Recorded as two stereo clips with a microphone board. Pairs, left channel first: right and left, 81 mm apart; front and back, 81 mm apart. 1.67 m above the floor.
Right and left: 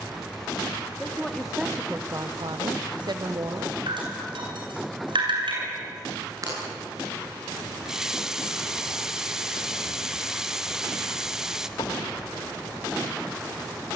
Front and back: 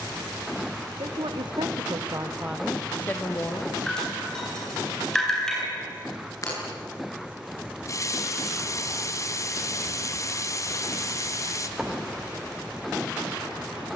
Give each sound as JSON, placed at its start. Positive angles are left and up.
{"t": 1.0, "sound": "a woman speaking", "azimuth_deg": -170, "distance_m": 1.8}
{"t": 3.9, "sound": "dripping", "azimuth_deg": 80, "distance_m": 8.0}
{"t": 6.4, "sound": "breaking glass", "azimuth_deg": 45, "distance_m": 10.0}
{"t": 7.8, "sound": "a running tap", "azimuth_deg": 10, "distance_m": 1.1}
{"t": 11.8, "sound": "a door slam", "azimuth_deg": -95, "distance_m": 3.5}